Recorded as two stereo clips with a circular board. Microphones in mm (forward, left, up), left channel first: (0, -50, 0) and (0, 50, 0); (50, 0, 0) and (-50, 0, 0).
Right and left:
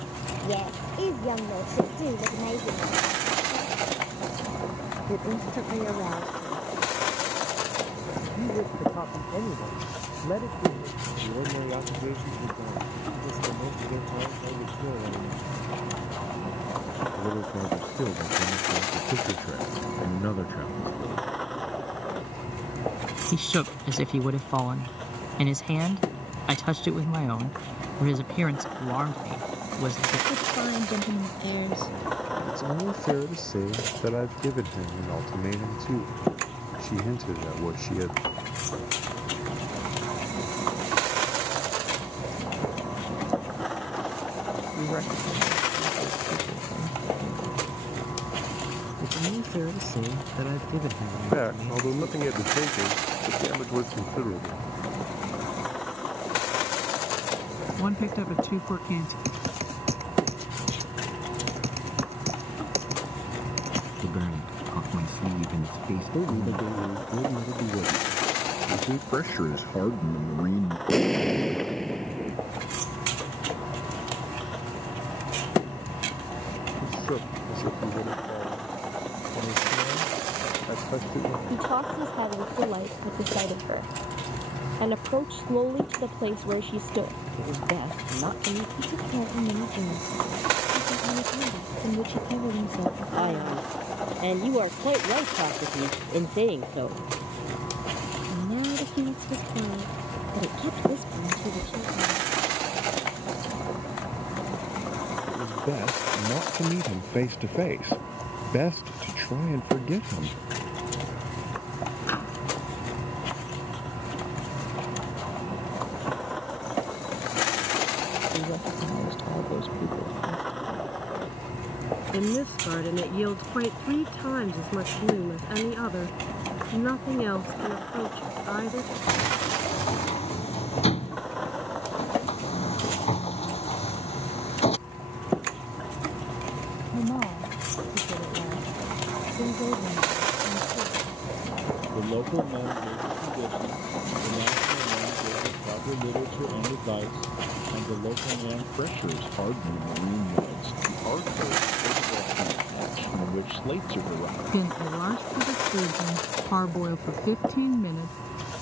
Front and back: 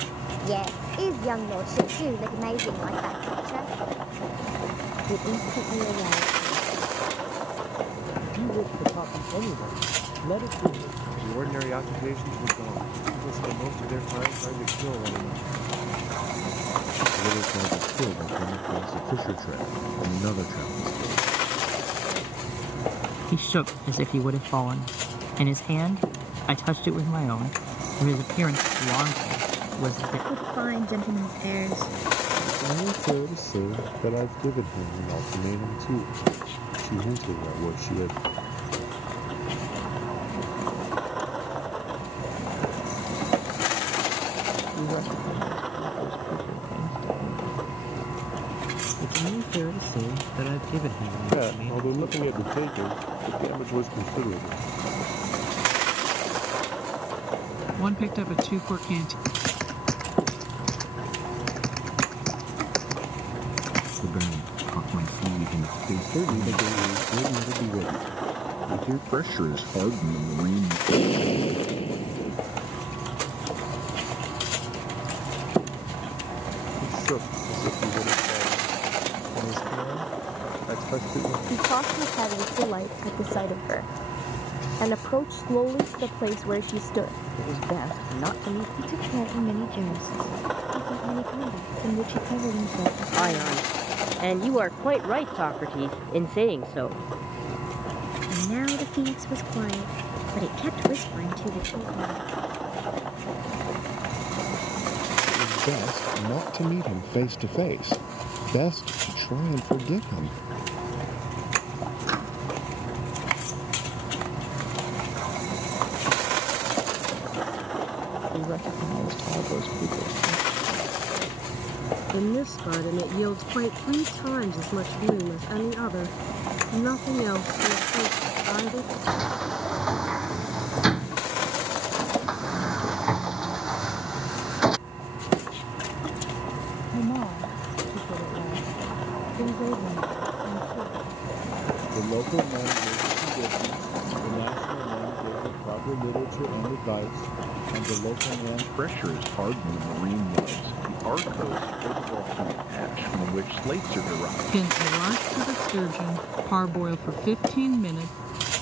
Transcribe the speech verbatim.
Yes, if young nurses see recognizing my they instantly arouse me. If you wish to copy anyone, let it be me. The ordinary occupations were done. People spend most of their time trying to kill one another. The little child was killed by coming across a fisher trap and another trap was killed. He shook as if he would have fallen. In his hand, I touched it with my own, for his appearance alarmed me. Was it with fine gentleman's airs? It's only fair to say that I've given him the ultimatum too. She hinted at what she had. We recognize It's only fair to say that I've given him the that, ultimatum. Although looking at the taking, the damage was considerable. One picked up a two-quart canteen. The baronet cocked my sleeve in his face. Thirty, but don't worry, Elgin will be ready. Nuclear pressure is hard in the marine. He shook as if he would have fallen. In his hand, I touched it with... He tossed his head with delight at the sight of her, and approached slowly to the place where she stood. It was best not to meet. He took part in many jousts. He fought many combats in which he covered himself with glory. Aye, aye. And you are quite right, Socrates, in saying so. And now the phoenix was quiet, but it kept whispering through the keyhole. It was best not to meet him face to face. Best to try and forget him. We recognized all those people each night. In this garden it yields quite three times as much bloom as any other. Nothing else can approach it either. Mamma, she said at last, it is over now, I'm sure. The local men gave the conditions, the national men gave the proper literature and advice, and the local man... Pressure is hardened the marine muds. The Arcos hold the volcanic ash from which slates are derived. In a large cut of sturgeon, parboiled for fifteen minutes,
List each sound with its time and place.
0.4 s a woman speaking: 85° right; by 3.8 s 95° right
5.1 s a woman speaking: 15° right
8.2 s a woman speaking: 30° right
11.2 s a man speaking: 85° left
17.1 s a man speaking: 30° right
23.3 s a man speaking: 10° left
30.3 s a woman speaking: 120° right
32.4 s a man speaking: 10° right
38.2 s a piano: 45° right
44.8 s a woman speaking: 25° right
49.0 s a man speaking: 55° left
51.3 s a man speaking: 20° right
57.8 s a woman speaking: 90° right
59.2 s typing on a keyboard: 85° left
64.0 s a man speaking: 40° left
66.1 s a man speaking: 115° right
69.1 s a man speaking: 145° right
70.9 s an explosion: 5° right
76.8 s a man speaking: 55° right
81.5 s a woman speaking: 55° left
87.4 s a man speaking: 55° left
88.8 s a woman speaking: 75° right
93.1 s a man speaking: 85° left
98.3 s a woman speaking: 90° left
101.6 s a whoosh: 175° right
105.3 s a man speaking: 20° left
112.0 s a microwave: 145° right
118.3 s a woman speaking: 85° right
122.1 s a woman speaking: 30° right
129.1 s a sliding door: 95° right
136.9 s a woman speaking: 35° right
141.9 s a man speaking: 55° left
148.8 s a man speaking: 105° right
154.5 s a woman speaking: 75° right